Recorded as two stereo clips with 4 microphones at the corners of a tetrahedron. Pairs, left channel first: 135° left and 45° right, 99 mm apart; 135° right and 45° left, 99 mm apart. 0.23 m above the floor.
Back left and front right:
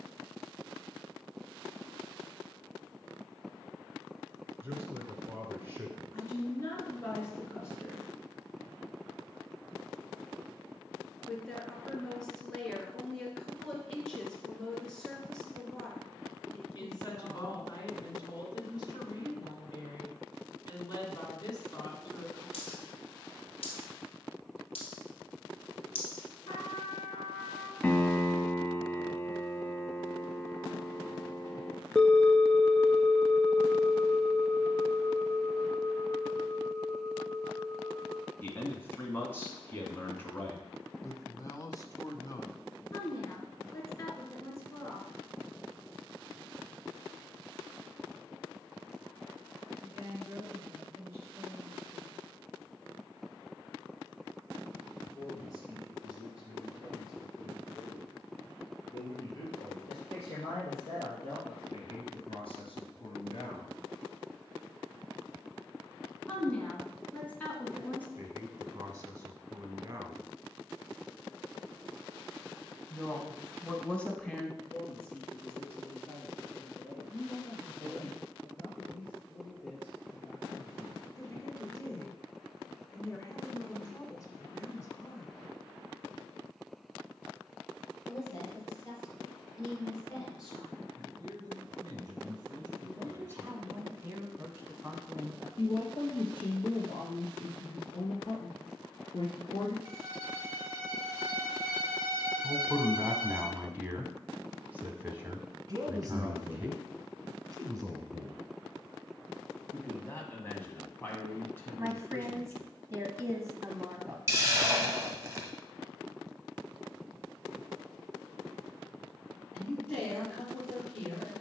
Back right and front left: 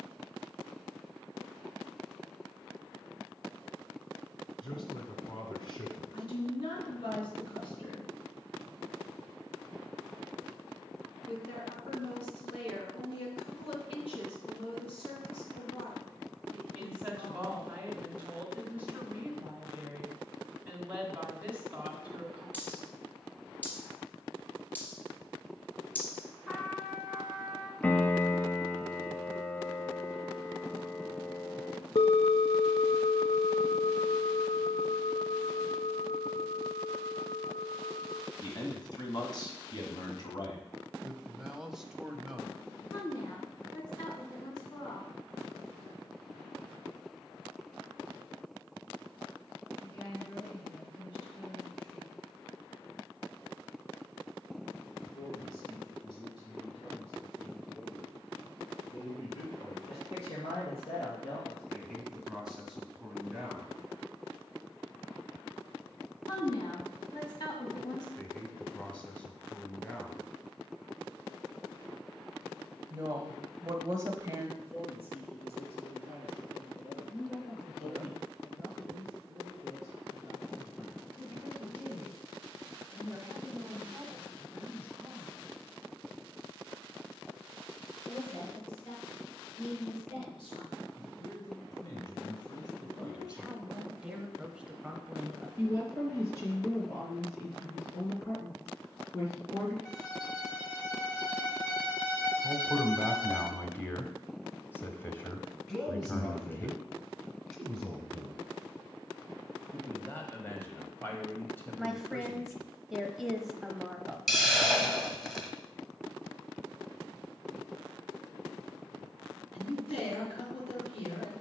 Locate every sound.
4.6 s a man speaking: 105° right, 1.9 m
6.1 s a woman speaking: 165° right, 3 m
11.3 s a woman speaking: 140° right, 3 m
16.8 s a woman speaking: 115° left, 2 m
22.5 s a dropped coin: 150° left, 2.5 m
26.5 s a trumpet: 140° left, 2.5 m
27.8 s a piano: straight behind, 0.6 m
31.9 s a bell: 145° right, 0.5 m
38.4 s a man speaking: 165° right, 1.9 m
41.0 s a man speaking: 125° left, 1.1 m
42.9 s a woman speaking: 175° right, 3 m
49.8 s a woman speaking: 105° right, 3 m
55.0 s a man speaking: 175° right, 4 m
59.9 s a man speaking: 160° right, 4 m
61.7 s a man speaking: 135° left, 2.5 m
66.3 s a woman speaking: 155° right, 2.5 m
68.2 s a man speaking: 70° right, 1.5 m
72.9 s a woman speaking: 70° left, 1.4 m
74.6 s a man speaking: 150° right, 3.5 m
77.1 s a man speaking: 165° left, 2.5 m
81.2 s a woman speaking: 105° left, 1.9 m
88.1 s a woman speaking: 170° right, 4 m
91.0 s a man speaking: 95° right, 3 m
92.8 s a woman speaking: 20° right, 1.2 m
95.6 s a woman speaking: 170° left, 2.5 m
99.8 s a violin: 90° right, 2 m
102.4 s a man speaking: 90° right, 1.1 m
105.7 s a man speaking: 70° right, 1.8 m
109.7 s a man speaking: 175° left, 1.5 m
111.8 s a woman speaking: 40° right, 1.1 m
114.3 s a hiss: 50° right, 1.3 m
119.5 s a man speaking: 160° right, 4.5 m